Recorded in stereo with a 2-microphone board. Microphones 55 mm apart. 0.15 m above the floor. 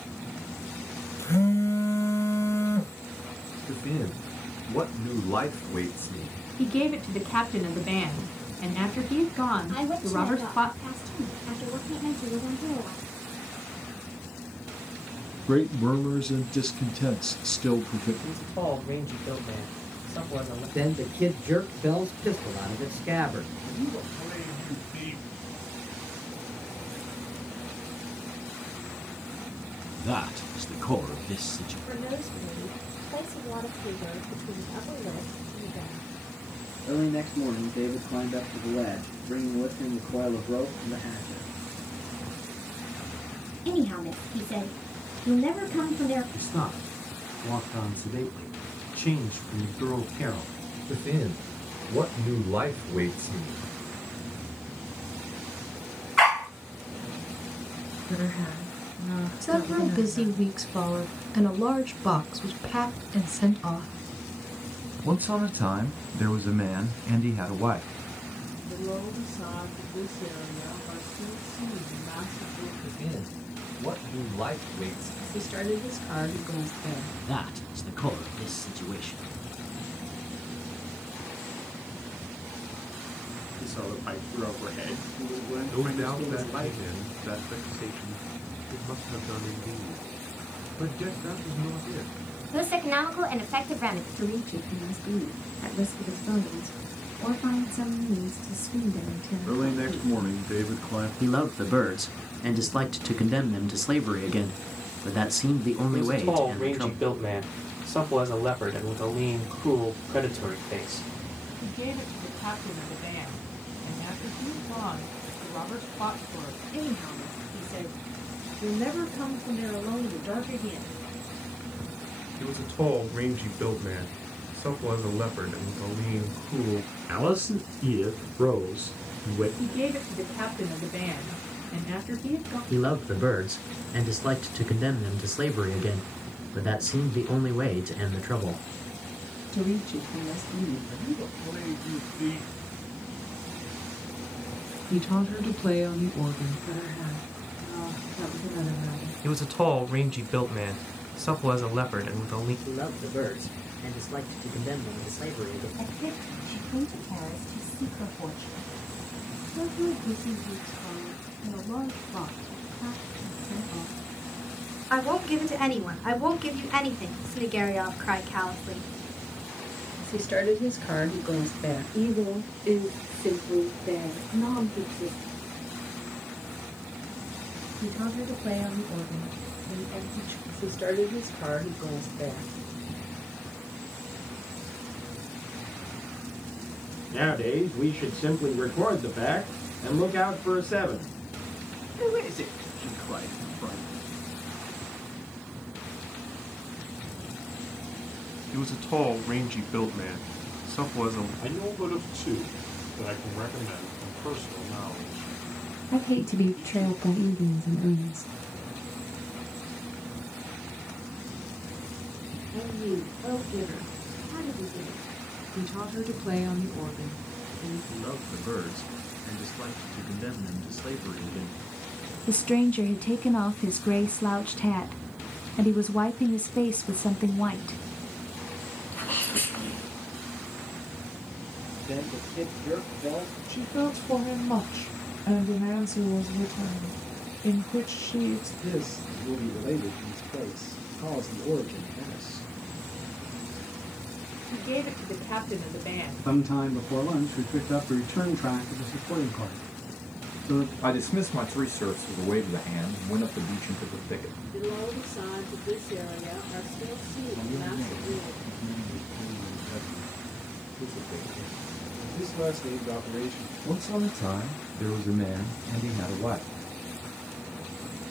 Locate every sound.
1.2 s a phone buzzing: 55° left (ahead or behind), 0.6 m
3.7 s a man speaking: 40° left (ahead or behind), 1.9 m
6.6 s a woman speaking: 20° left (ahead or behind), 1.2 m
9.7 s a woman speaking: 5° left (ahead or behind), 4 m
15.5 s a man speaking: 10° left (ahead or behind), 1.2 m
18.2 s a man speaking: 60° left (ahead or behind), 3.5 m
20.8 s a man speaking: 30° right (ahead or behind), 1.9 m
23.6 s a man speaking: 20° left (ahead or behind), 3.5 m
30.0 s a man speaking: 10° left (ahead or behind), 1.0 m
31.9 s a woman speaking: 65° left (ahead or behind), 3.5 m
36.9 s a man speaking: 60° left (ahead or behind), 3.5 m
43.6 s a woman speaking: 30° left (ahead or behind), 3 m
46.3 s a man speaking: 30° left (ahead or behind), 1.8 m
50.9 s a man speaking: 35° right (ahead or behind), 2 m
56.2 s a dog barking: 5° left (ahead or behind), 4 m
58.1 s a woman speaking: 30° left (ahead or behind), 2 m
59.4 s a woman speaking: centre (ahead or behind), 1.3 m
65.0 s a man speaking: 30° right (ahead or behind), 1.1 m
68.7 s a woman speaking: 65° left (ahead or behind), 3 m
72.8 s a man speaking: 10° left (ahead or behind), 4 m
75.2 s a woman speaking: 10° left (ahead or behind), 1.5 m
77.2 s a man speaking: 10° left (ahead or behind), 1.1 m
83.6 s a man speaking: 10° right (ahead or behind), 1.8 m
85.7 s a man speaking: 30° right (ahead or behind), 1.3 m
92.5 s a woman speaking: 30° right (ahead or behind), 1.2 m
94.2 s a woman speaking: 45° left (ahead or behind), 2.5 m
99.5 s a man speaking: 10° left (ahead or behind), 1.7 m
101.2 s a man speaking: 5° right (ahead or behind), 1.2 m
105.9 s a man speaking: 10° right (ahead or behind), 4 m
111.6 s a woman speaking: 70° left (ahead or behind), 4.5 m
116.7 s a woman speaking: 5° left (ahead or behind), 3.5 m
122.4 s a man speaking: 30° right (ahead or behind), 1.9 m
127.1 s a man speaking: 25° right (ahead or behind), 1.3 m
129.6 s a woman speaking: 20° right (ahead or behind), 2.5 m
132.7 s a man speaking: 20° right (ahead or behind), 2.5 m
139.5 s a woman speaking: 65° left (ahead or behind), 4 m
140.9 s a man speaking: 20° left (ahead or behind), 2.0 m
144.9 s a woman speaking: 25° left (ahead or behind), 1.2 m
146.7 s a woman speaking: 55° left (ahead or behind), 2.5 m
149.2 s a man speaking: 5° right (ahead or behind), 1.1 m
152.7 s a man speaking: 45° left (ahead or behind), 3 m
155.8 s a woman speaking: 75° left (ahead or behind), 4.5 m
159.5 s a woman speaking: 20° left (ahead or behind), 1.6 m
164.9 s a woman speaking: 10° left (ahead or behind), 1.5 m
170.0 s a woman speaking: 30° left (ahead or behind), 2 m
171.9 s a woman speaking: 25° right (ahead or behind), 3.5 m
177.8 s a woman speaking: 45° right (ahead or behind), 1.6 m
180.5 s a woman speaking: 35° left (ahead or behind), 3 m
187.1 s a man speaking: 20° left (ahead or behind), 1.6 m
192.0 s a man speaking: 10° left (ahead or behind), 1.0 m
198.5 s a man speaking: 15° left (ahead or behind), 1.1 m
201.4 s a man speaking: centre (ahead or behind), 4.5 m
205.9 s a woman speaking: 55° left (ahead or behind), 2.5 m
212.5 s a woman speaking: 25° right (ahead or behind), 1.7 m
215.6 s a woman speaking: 20° right (ahead or behind), 1.4 m
217.9 s a man speaking: 15° left (ahead or behind), 2 m
222.3 s a woman speaking: 25° left (ahead or behind), 1.1 m
228.9 s a sneeze: 35° left (ahead or behind), 2 m
231.9 s a man speaking: 5° right (ahead or behind), 3 m
233.5 s a woman speaking: 70° left (ahead or behind), 3 m
238.6 s a man speaking: 10° left (ahead or behind), 2.5 m
244.5 s a woman speaking: 65° left (ahead or behind), 3.5 m
246.2 s a man speaking: 70° left (ahead or behind), 4 m
250.8 s a man speaking: 55° left (ahead or behind), 2.5 m
254.5 s a woman speaking: 20° left (ahead or behind), 3.5 m
257.3 s a man speaking: 55° left (ahead or behind), 2 m
262.0 s a man speaking: 5° left (ahead or behind), 2.5 m
263.6 s a man speaking: 10° right (ahead or behind), 2.5 m